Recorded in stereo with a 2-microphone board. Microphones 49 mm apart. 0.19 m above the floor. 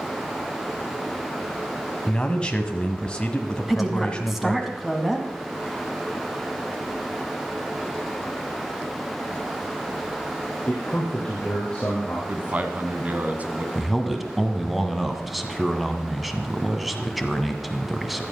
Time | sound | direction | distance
2.1 | a man speaking | 20° left (ahead or behind) | 1.4 m
3.7 | a woman speaking | 5° right (ahead or behind) | 1.7 m
10.7 | a man speaking | 20° left (ahead or behind) | 5 m
12.3 | a man speaking | 30° right (ahead or behind) | 1.8 m
13.8 | a man speaking | centre (ahead or behind) | 1.8 m